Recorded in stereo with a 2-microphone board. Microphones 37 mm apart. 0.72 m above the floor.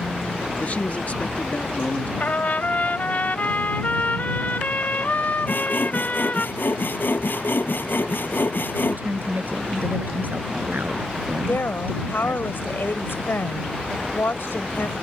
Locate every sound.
0.6 s a man speaking: 45° left (ahead or behind)
2.2 s a trumpet: 50° left (ahead or behind)
5.5 s sawing: 65° left (ahead or behind)
8.9 s a woman speaking: 60° right (ahead or behind)
11.5 s a woman speaking: 75° left (ahead or behind)